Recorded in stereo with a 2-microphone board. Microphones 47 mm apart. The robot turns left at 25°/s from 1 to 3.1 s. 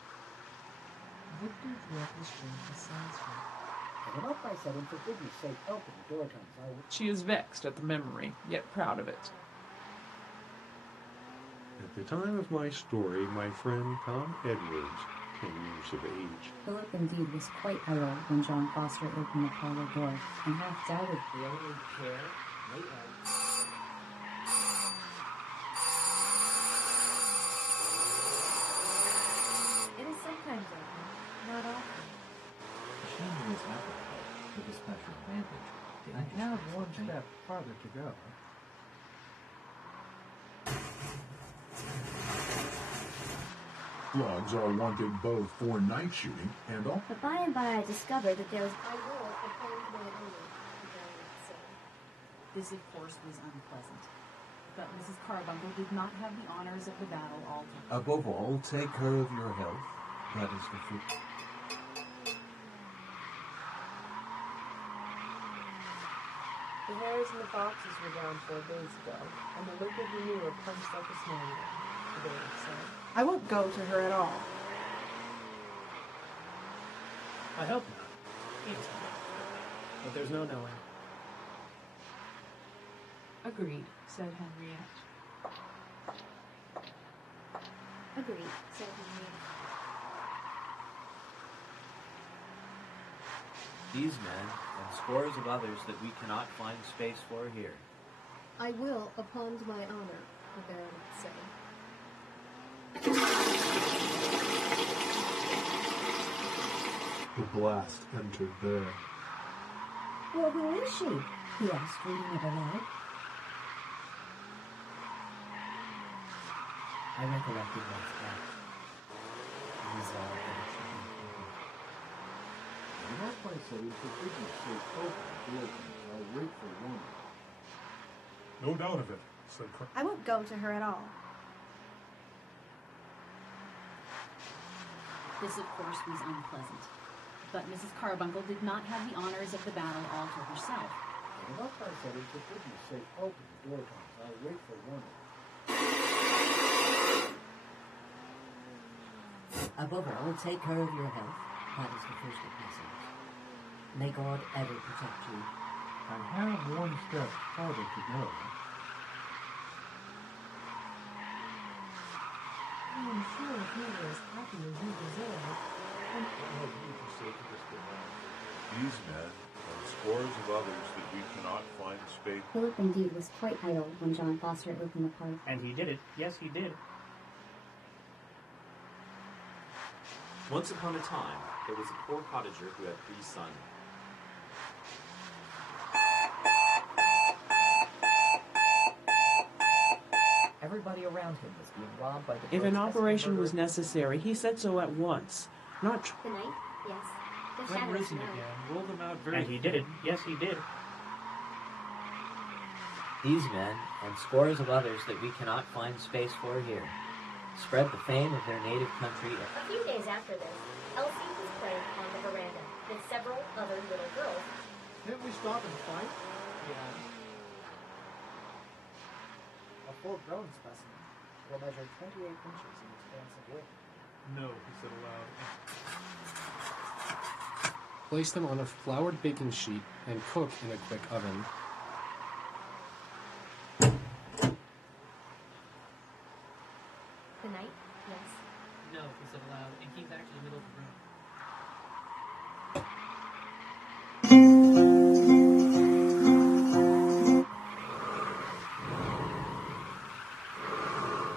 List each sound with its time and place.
1.3 s a woman speaking: 95° left, 1.5 m; by 3.5 s 50° left, 1.5 m
4.0 s a man speaking: centre (ahead or behind), 1.1 m
6.9 s a woman speaking: 5° left (ahead or behind), 0.6 m
11.8 s a man speaking: centre (ahead or behind), 0.5 m
16.7 s a woman speaking: 55° right (ahead or behind), 0.6 m
21.3 s a man speaking: 45° left (ahead or behind), 1.2 m
23.2 s a doorbell: 10° right (ahead or behind), 0.8 m
30.0 s a woman speaking: 30° left (ahead or behind), 0.7 m
33.0 s a man speaking: 15° right (ahead or behind), 1.3 m
36.1 s a man speaking: 45° left (ahead or behind), 0.6 m
40.7 s tearing paper: 50° left (ahead or behind), 1.1 m
44.1 s a man speaking: 90° left, 0.8 m
47.1 s a woman speaking: 45° left (ahead or behind), 0.8 m
48.8 s a woman speaking: 45° left (ahead or behind), 1.3 m
52.5 s a woman speaking: 75° left (ahead or behind), 0.7 m
57.9 s a man speaking: 65° left (ahead or behind), 0.8 m
61.1 s a bell: 25° left (ahead or behind), 1.3 m
66.9 s a woman speaking: 80° right, 0.6 m
73.2 s a woman speaking: 10° left (ahead or behind), 0.5 m
77.6 s a woman speaking: 40° left (ahead or behind), 0.7 m
83.4 s a woman speaking: 10° left (ahead or behind), 1.2 m
85.4 s footsteps: 35° left (ahead or behind), 1.5 m; by 87.8 s 5° right (ahead or behind), 1.5 m
88.2 s a woman speaking: 45° right (ahead or behind), 0.5 m
93.9 s a man speaking: 35° left (ahead or behind), 0.8 m
98.6 s a woman speaking: 70° left (ahead or behind), 0.6 m
103.0 s a toilet flushing: 10° right (ahead or behind), 0.5 m
107.4 s a man speaking: 45° right (ahead or behind), 0.9 m
110.3 s a woman speaking: 50° left (ahead or behind), 1.4 m
117.2 s a man speaking: centre (ahead or behind), 1.1 m
123.0 s a man speaking: 35° right (ahead or behind), 0.9 m
128.6 s a man speaking: 75° left (ahead or behind), 1.0 m
129.9 s a woman speaking: 5° right (ahead or behind), 0.6 m
135.4 s a woman speaking: 15° left (ahead or behind), 0.9 m
141.3 s a man speaking: 30° left (ahead or behind), 0.9 m
145.7 s breathing: 35° left (ahead or behind), 1.2 m
149.8 s a man speaking: 60° left (ahead or behind), 1.1 m
156.1 s a man speaking: 10° right (ahead or behind), 1.2 m
162.9 s a woman speaking: 50° left (ahead or behind), 1.5 m
166.4 s a man speaking: 15° left (ahead or behind), 1.1 m
168.7 s a man speaking: 50° right (ahead or behind), 0.6 m
172.5 s a woman speaking: 75° left (ahead or behind), 0.7 m
175.5 s a man speaking: 90° left, 0.7 m
180.5 s a man speaking: 5° left (ahead or behind), 1.0 m
185.9 s an alarm clock: 50° right (ahead or behind), 0.7 m
190.6 s a man speaking: 40° right (ahead or behind), 0.7 m
192.5 s a woman speaking: 5° right (ahead or behind), 0.5 m
196.2 s a woman speaking: 40° left (ahead or behind), 1.2 m
197.7 s a man speaking: 10° right (ahead or behind), 0.5 m
199.3 s a man speaking: 30° left (ahead or behind), 0.7 m
203.2 s a man speaking: 35° left (ahead or behind), 1.2 m
209.6 s a woman speaking: 45° left (ahead or behind), 1.3 m
215.1 s a man speaking: 20° left (ahead or behind), 0.7 m
219.9 s a man speaking: 15° right (ahead or behind), 0.9 m
224.2 s a man speaking: 85° left, 0.8 m
225.7 s scissors: 15° left (ahead or behind), 1.1 m
228.1 s a man speaking: 10° left (ahead or behind), 0.5 m
233.8 s a door slam: 75° left (ahead or behind), 0.6 m
237.4 s a woman speaking: 40° right (ahead or behind), 0.7 m
238.8 s a man speaking: 5° left (ahead or behind), 1.2 m
242.8 s a thud: 25° left (ahead or behind), 1.3 m
244.2 s a guitar: 65° left (ahead or behind), 0.6 m
247.5 s breathing: 75° left (ahead or behind), 0.9 m